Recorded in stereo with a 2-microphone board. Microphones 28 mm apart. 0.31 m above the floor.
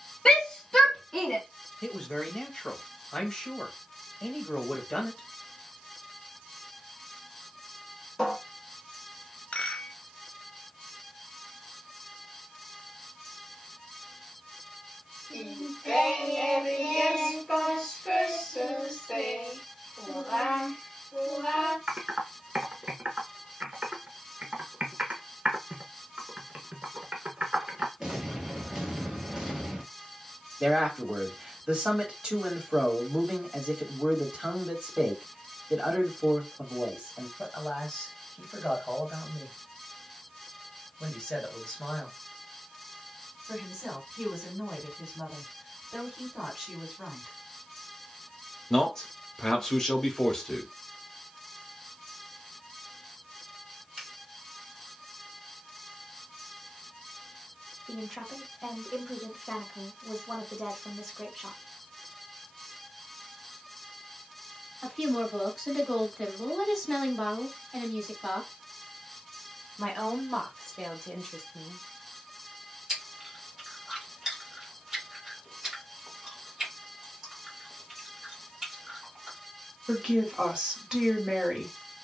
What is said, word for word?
Mister Peanut. It was very natural, I'm sure. Any girl would have done it. Thereafterward, the summit to and fro, moving as if it were the tongue that spake, it uttered forth a voice, and but alas, he forgot all about me. Wendy said it with a smile. For himself, he was annoyed at his mother, though he thought she was right. Not, perhaps we shall be forced to. The intrepid and imprudent Fanico was one of the dead from this grape shop. A few more books, and a gold thimble, and a smelling bottle, and a music box. My own moths failed to interest me. Forgive us, dear Mary,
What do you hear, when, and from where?
0.2 s a shout: 25° left (ahead or behind), 1.3 m; by 1.4 s 5° left (ahead or behind), 1.5 m
1.8 s a man speaking: 25° left (ahead or behind), 1.3 m
8.2 s a cupboard door: 10° left (ahead or behind), 1.6 m
9.5 s a rattle: 50° left (ahead or behind), 0.6 m
15.3 s singing: 25° left (ahead or behind), 1.5 m
21.9 s typing on a keyboard: 55° right (ahead or behind), 0.7 m
28.0 s an explosion: 10° right (ahead or behind), 1.2 m
30.6 s a man speaking: 25° right (ahead or behind), 1.8 m
37.4 s a man speaking: 25° left (ahead or behind), 2 m
43.5 s a woman speaking: 15° right (ahead or behind), 2 m
48.7 s a man speaking: 15° left (ahead or behind), 0.8 m
54.0 s a finger snap: 20° right (ahead or behind), 1.9 m
57.9 s a woman speaking: 5° right (ahead or behind), 1.3 m
64.8 s a woman speaking: centre (ahead or behind), 1.2 m
69.8 s a woman speaking: 5° left (ahead or behind), 0.9 m
72.9 s chewing: 15° right (ahead or behind), 1.6 m
79.9 s a woman speaking: 30° right (ahead or behind), 1.2 m